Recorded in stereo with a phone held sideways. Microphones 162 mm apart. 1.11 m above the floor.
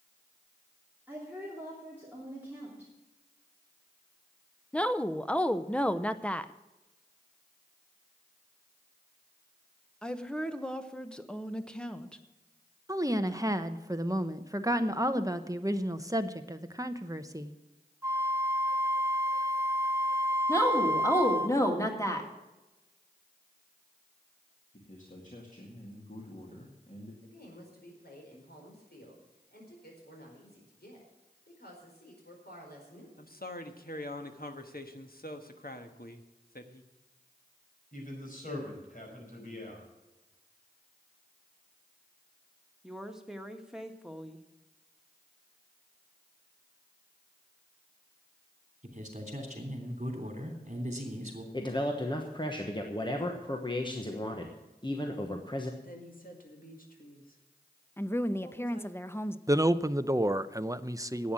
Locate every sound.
1.1 s a woman speaking: 10° right (ahead or behind), 3 m
4.7 s a woman speaking: 5° left (ahead or behind), 0.5 m
10.0 s a woman speaking: 5° left (ahead or behind), 1.0 m
12.9 s a woman speaking: 20° right (ahead or behind), 0.8 m
18.0 s a flute: 15° right (ahead or behind), 0.6 m
20.5 s a woman speaking: 20° left (ahead or behind), 1.9 m
24.7 s a man speaking: 50° left (ahead or behind), 2 m
27.2 s a woman speaking: 85° left, 4.5 m
33.2 s a man speaking: 65° left (ahead or behind), 1.3 m
37.9 s a man speaking: 55° left (ahead or behind), 5 m
42.8 s a woman speaking: 5° right (ahead or behind), 1.3 m
48.8 s a man speaking: 50° right (ahead or behind), 3 m
51.5 s a man speaking: 30° left (ahead or behind), 1.1 m
55.8 s a woman speaking: 60° left (ahead or behind), 2.5 m
58.0 s a woman speaking: 15° left (ahead or behind), 0.6 m
59.5 s a man speaking: 20° right (ahead or behind), 0.5 m